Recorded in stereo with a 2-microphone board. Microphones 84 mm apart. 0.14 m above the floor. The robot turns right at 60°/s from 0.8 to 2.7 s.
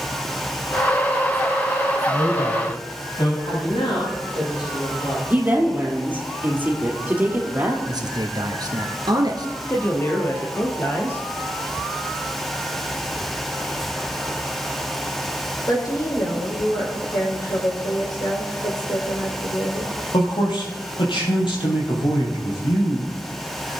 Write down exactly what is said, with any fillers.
So, now, he then learns, in secret, to take it rather. This is Dave Dyer Snap. Honest. Did you hear what the coach died? But do you know you weren't preparing trouble for yourself, but still came up together? Of course, a chance to make a voyage with you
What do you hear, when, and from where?
2.0 s a woman speaking: 20° left, 6 m; by 3.4 s 60° left, 6 m
3.5 s a woman speaking: 75° left (ahead or behind), 7.5 m
5.3 s a woman speaking: 20° right (ahead or behind), 3 m
7.9 s a man speaking: 55° right (ahead or behind), 2 m
9.7 s a man speaking: 25° left (ahead or behind), 3 m
15.7 s a woman speaking: 50° left (ahead or behind), 5 m
20.1 s a man speaking: 70° left (ahead or behind), 4 m